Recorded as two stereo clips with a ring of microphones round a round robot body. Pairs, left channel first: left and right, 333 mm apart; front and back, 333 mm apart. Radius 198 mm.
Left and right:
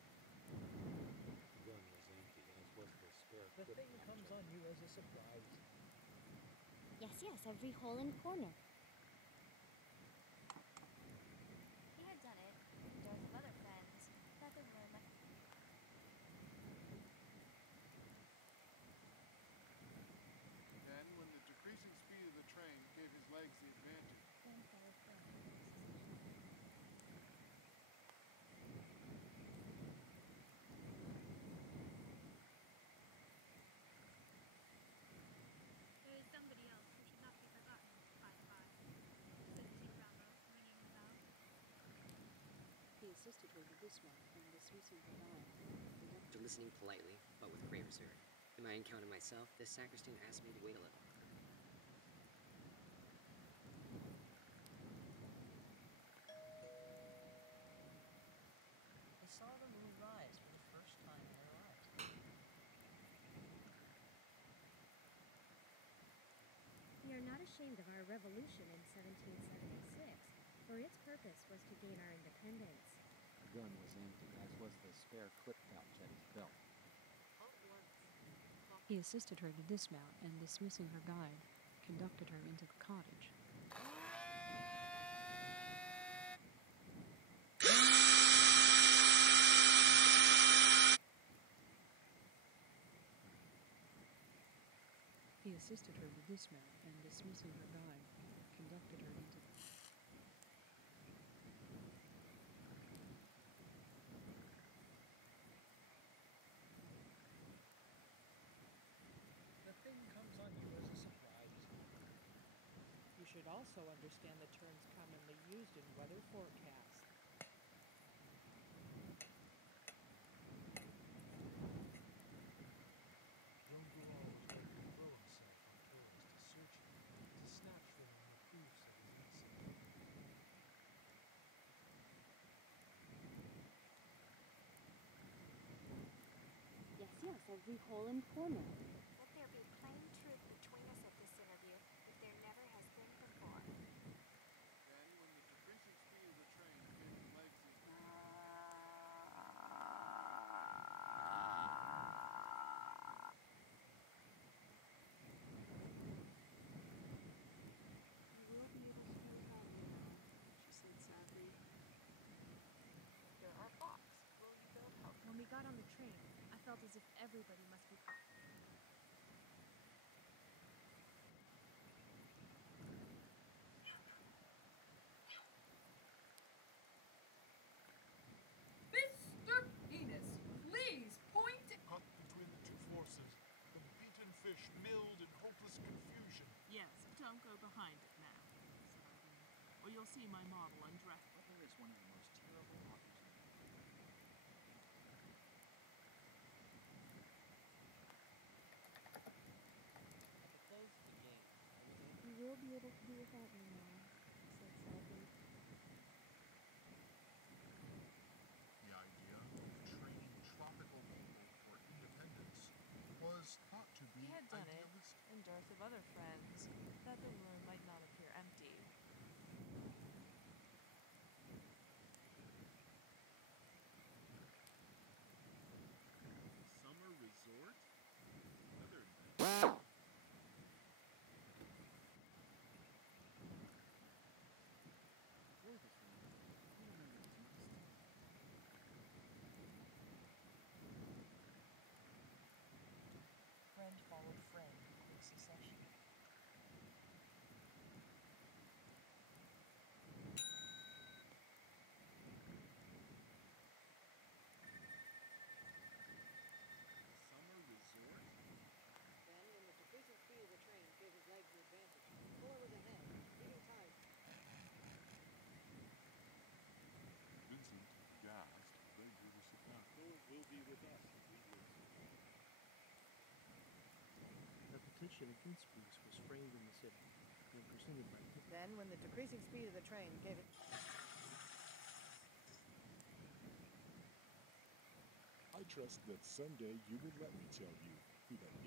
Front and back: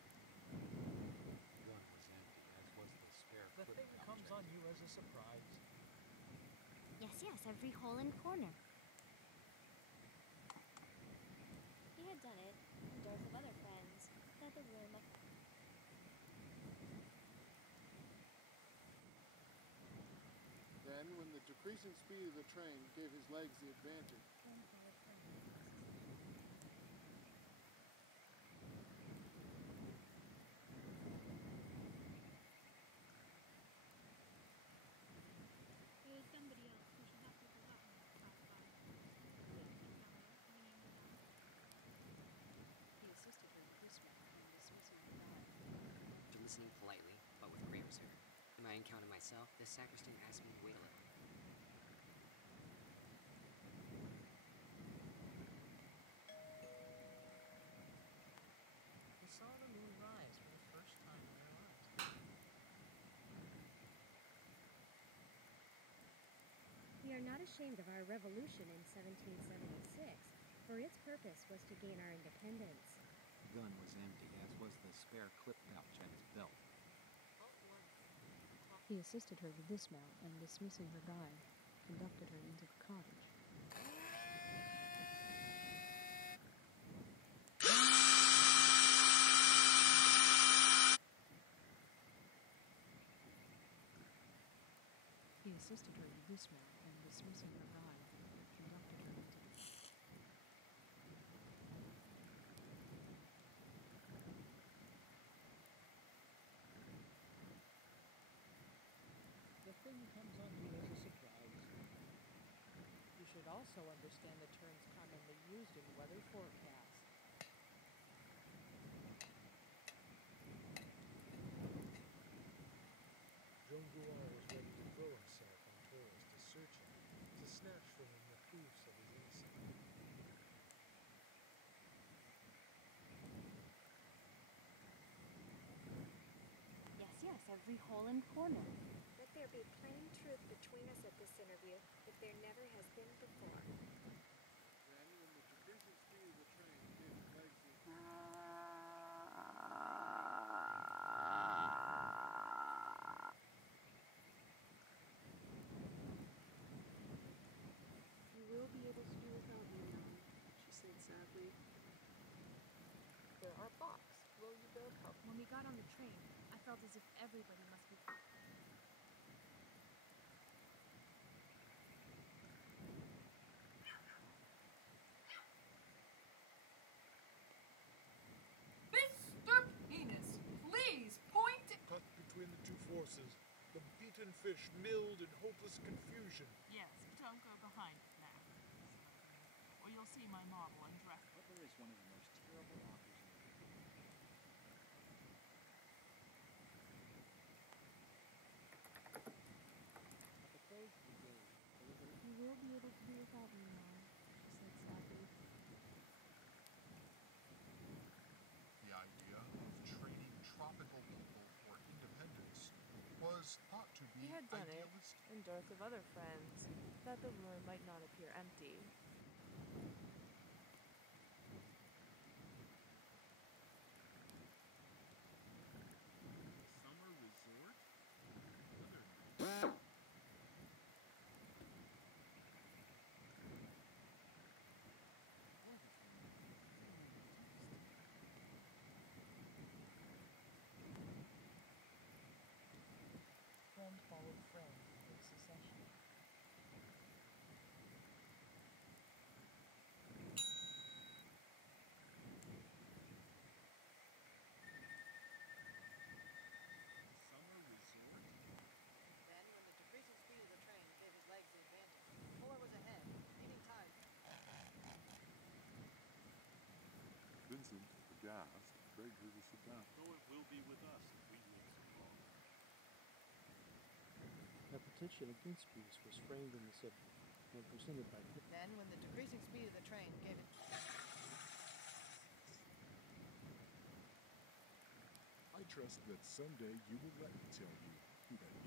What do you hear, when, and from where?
1.5 s a man speaking: 165° right
3.6 s a man speaking: 155° left
7.0 s a woman speaking: 20° left
10.5 s a crack: 50° right
12.0 s a woman speaking: 75° left
20.8 s a man speaking: 105° left
24.4 s a woman speaking: 135° right
36.0 s a woman speaking: 105° right
43.0 s a woman speaking: 15° right
46.3 s a man speaking: 35° right
56.3 s a doorbell: 20° left
59.2 s a woman speaking: 130° right
62.0 s a clap: 165° right
67.0 s a woman speaking: 130° left
73.4 s a man speaking: 165° right
77.4 s a woman speaking: 50° right
78.9 s a woman speaking: 75° right
83.7 s a blender: 10° left
87.6 s a drill: 35° right
95.4 s a woman speaking: 30° right
99.5 s tearing paper: 70° left
109.6 s a man speaking: 105° right
113.2 s a woman speaking: 55° right
117.4 s chopping: 5° left
123.7 s a man speaking: 130° left
137.0 s a woman speaking: 170° right
139.2 s a woman speaking: 65° left
144.9 s a man speaking: 115° right
147.8 s frying: 95° left
158.3 s a woman speaking: 130° left
163.4 s a woman speaking: 80° left
165.2 s a woman speaking: 140° right
168.1 s a piano: 85° left
173.8 s an explosion: 15° left
178.9 s a shout: 150° left
181.9 s a man speaking: 120° left
186.7 s a woman speaking: 40° right
191.3 s a man speaking: 90° right
198.7 s typing on a keyboard: 95° left
200.4 s a man speaking: 100° right
202.2 s a woman speaking: 170° right
208.8 s a man speaking: 145° left
214.2 s a woman speaking: 95° left
226.7 s a man speaking: 50° right
229.4 s a drill: 60° right
231.6 s a cupboard door: 55° right
235.5 s a man speaking: 40° right
243.8 s a woman speaking: 80° right
250.4 s a bell: 115° left
254.6 s a violin: 10° right
257.1 s a man speaking: 140° right
259.3 s a man speaking: 160° right
264.0 s tape being pulled: 155° right
267.5 s a man speaking: 100° left
270.0 s a man speaking: 155° left
274.7 s a man speaking: 110° left
278.5 s a man speaking: 5° right
280.5 s a toilet flushing: 50° left
285.5 s a man speaking: 30° right